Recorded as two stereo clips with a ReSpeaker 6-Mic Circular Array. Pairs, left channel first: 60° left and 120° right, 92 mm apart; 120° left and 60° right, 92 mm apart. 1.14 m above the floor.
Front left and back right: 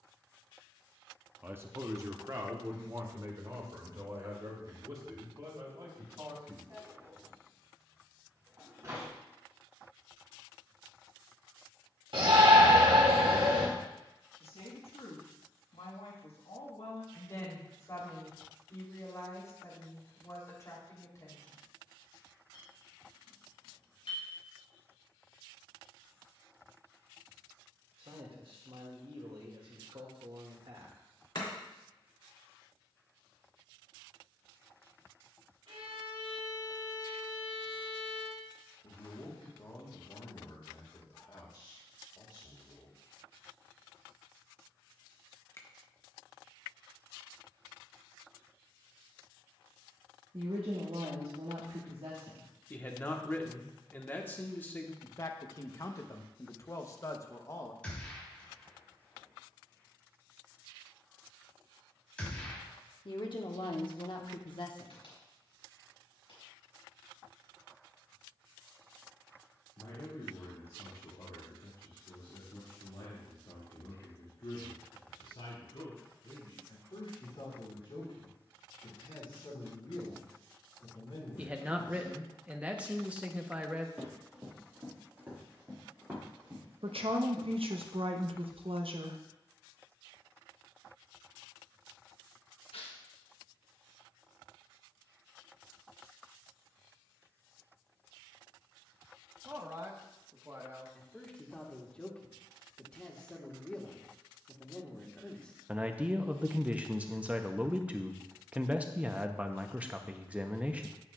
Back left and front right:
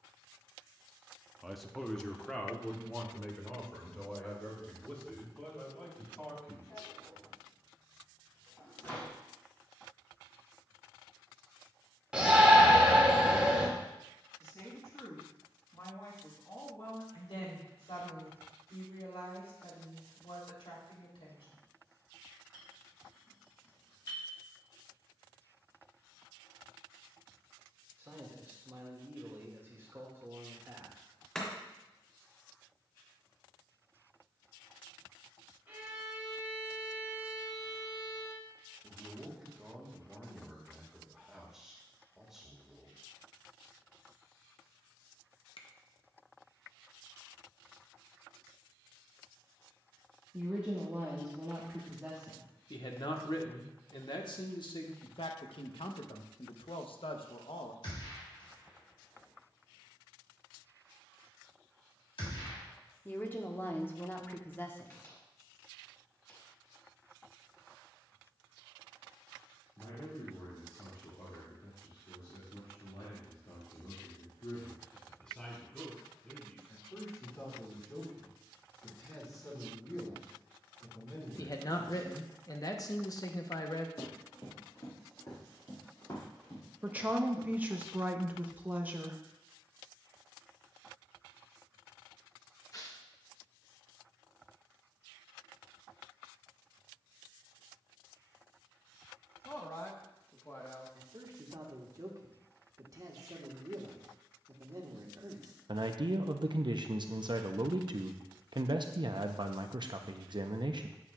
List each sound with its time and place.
1.4 s a man speaking: 140° right, 0.6 m; by 6.6 s 165° right, 3.5 m
6.7 s a drawer: 175° right, 4 m
12.1 s a shout: 140° right, 2 m
14.4 s a woman speaking: 65° left, 1.4 m
17.1 s a woman speaking: 115° left, 3 m
22.5 s a clink: 80° left, 4 m
28.0 s a man speaking: 120° right, 1.9 m
31.4 s chopping: 40° left, 3 m
35.7 s a violin: 130° right, 2.5 m
38.8 s a man speaking: 25° left, 1.6 m
45.6 s a finger snap: 120° left, 0.8 m
50.3 s a woman speaking: 135° right, 1.2 m
52.7 s a man speaking: 125° left, 1.1 m
55.0 s a man speaking: 115° left, 0.8 m
57.8 s a gunshot: 135° left, 3.5 m
63.0 s a woman speaking: 60° left, 1.1 m
64.8 s a crack: 55° left, 4.5 m
69.8 s a man speaking: 100° left, 2 m
75.1 s a man speaking: 40° left, 3 m
76.7 s a man speaking: 75° left, 4 m
81.4 s a man speaking: 165° left, 0.8 m
84.0 s running footsteps: 160° left, 4 m; by 87.8 s 175° left, 6 m
86.8 s a woman speaking: 130° right, 0.8 m
92.7 s tearing paper: 70° left, 1.0 m
99.5 s a man speaking: straight behind, 1.2 m
101.0 s a man speaking: 15° right, 1.3 m
105.7 s a man speaking: 50° right, 0.6 m